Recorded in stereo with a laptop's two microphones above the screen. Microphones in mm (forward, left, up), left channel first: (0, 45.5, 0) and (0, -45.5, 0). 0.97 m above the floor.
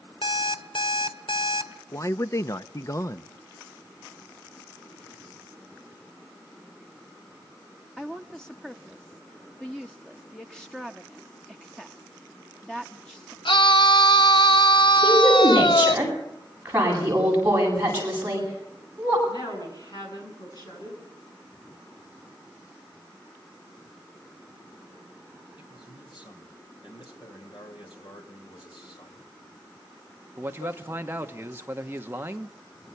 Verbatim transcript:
Why would they not be gone? I want the superfluous, the useless, the extravagant, excess, that which... Human nature, cried the old boy impetuously. What? Now we have him, quoth Charlotte. It was midsummer, and Miss Berengaria's garden was a sun. What you have to find out is whether he is lying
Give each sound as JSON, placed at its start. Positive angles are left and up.
{"t": 0.2, "sound": "an alarm clock", "side_deg": 75, "distance_m": 1.5}
{"t": 1.9, "sound": "a man speaking", "side_deg": 35, "distance_m": 0.7}
{"t": 8.0, "sound": "a woman speaking", "side_deg": 5, "distance_m": 1.1}
{"t": 13.4, "sound": "a scream", "side_deg": 70, "distance_m": 1.0}
{"t": 14.9, "sound": "a woman speaking", "side_deg": -20, "distance_m": 9.5}
{"t": 19.3, "sound": "a woman speaking", "side_deg": 55, "distance_m": 9.0}
{"t": 25.6, "sound": "a man speaking", "side_deg": 75, "distance_m": 4.5}
{"t": 30.4, "sound": "a man speaking", "side_deg": -25, "distance_m": 1.1}